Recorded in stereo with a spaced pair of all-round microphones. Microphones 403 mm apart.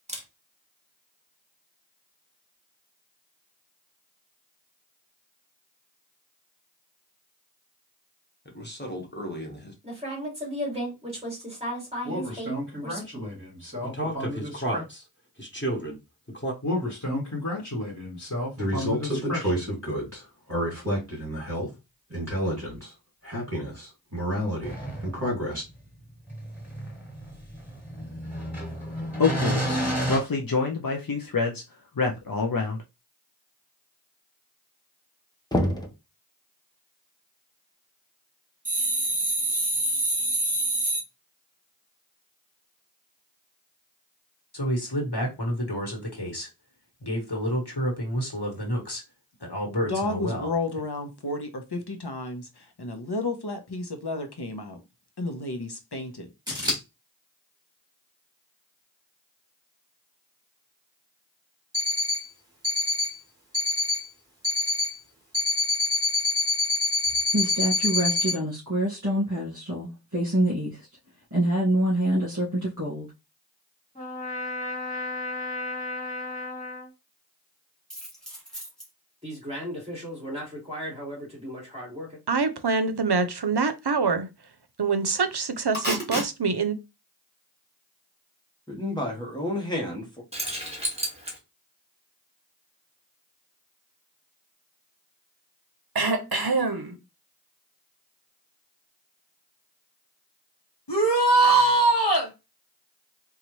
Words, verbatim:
It was settled early in his... The fragments of the event which was to satisfy his hate... Wolverstone congratulated himself. He talked of his crops, his children, the cl- Wolverstone congratulated himself. The results of the choice of goods are reflected in the health, intelligence, happiness, morality, and progress. Openness, roughly joined by a few threads, wrap it all round. So he slid back one of the doors of the case, gave the little chirruping whistle of the Nooks that all birds know well. The dog was rolled around forty or fifty times, and a little flat piece of leather came out, and the ladies fainted. His statue rested on a square stone pedestal facing the east, and had in one hand a serpent of gold. These grand officials were not required, however, to do much hard work. I planned the match from that hour, and when such successes blessed me in... Written by her own hand for...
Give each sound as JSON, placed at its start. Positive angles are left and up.
{"t": 0.1, "sound": "a camera shutter", "side_deg": -15, "distance_m": 0.8}
{"t": 8.4, "sound": "a man speaking", "side_deg": 25, "distance_m": 1.2}
{"t": 9.8, "sound": "a woman speaking", "side_deg": -15, "distance_m": 2.5}
{"t": 12.0, "sound": "a man speaking", "side_deg": -30, "distance_m": 2.0}
{"t": 13.8, "sound": "a man speaking", "side_deg": 30, "distance_m": 0.9}
{"t": 16.6, "sound": "a man speaking", "side_deg": 45, "distance_m": 1.0}
{"t": 18.6, "sound": "a man speaking", "side_deg": -35, "distance_m": 2.5}
{"t": 24.6, "sound": "a sliding door", "side_deg": -5, "distance_m": 1.6}
{"t": 29.2, "sound": "a man speaking", "side_deg": 60, "distance_m": 0.5}
{"t": 35.5, "sound": "knocking", "side_deg": 10, "distance_m": 0.7}
{"t": 38.6, "sound": "a bell", "side_deg": -35, "distance_m": 2.0}
{"t": 44.5, "sound": "a man speaking", "side_deg": 75, "distance_m": 1.3}
{"t": 49.8, "sound": "a woman speaking", "side_deg": 70, "distance_m": 0.8}
{"t": 56.5, "sound": "scissors", "side_deg": -10, "distance_m": 1.8}
{"t": 61.7, "sound": "an alarm clock", "side_deg": -10, "distance_m": 2.5}
{"t": 67.3, "sound": "a woman speaking", "side_deg": -45, "distance_m": 1.8}
{"t": 74.0, "sound": "a trumpet", "side_deg": 20, "distance_m": 1.7}
{"t": 77.9, "sound": "keys jangling", "side_deg": 0, "distance_m": 1.5}
{"t": 79.2, "sound": "a man speaking", "side_deg": -15, "distance_m": 2.5}
{"t": 82.3, "sound": "a woman speaking", "side_deg": -75, "distance_m": 0.6}
{"t": 85.7, "sound": "tape being pulled", "side_deg": -25, "distance_m": 1.4}
{"t": 88.7, "sound": "a man speaking", "side_deg": 10, "distance_m": 1.2}
{"t": 90.3, "sound": "keys jangling", "side_deg": -15, "distance_m": 1.1}
{"t": 96.0, "sound": "throat clearing", "side_deg": -65, "distance_m": 0.7}
{"t": 100.9, "sound": "a shout", "side_deg": 80, "distance_m": 1.4}